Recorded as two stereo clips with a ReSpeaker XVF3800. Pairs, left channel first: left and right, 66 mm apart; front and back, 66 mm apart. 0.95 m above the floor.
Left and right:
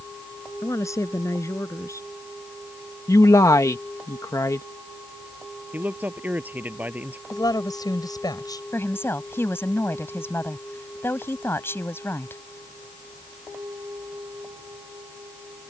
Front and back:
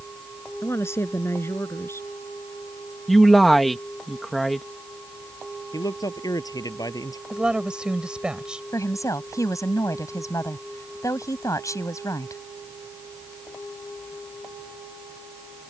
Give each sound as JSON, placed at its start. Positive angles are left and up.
{"t": 0.6, "sound": "a woman speaking", "azimuth_deg": 50}
{"t": 3.1, "sound": "a woman speaking", "azimuth_deg": 85}
{"t": 5.7, "sound": "a man speaking", "azimuth_deg": -25}
{"t": 7.3, "sound": "a woman speaking", "azimuth_deg": 100}
{"t": 8.7, "sound": "a woman speaking", "azimuth_deg": 35}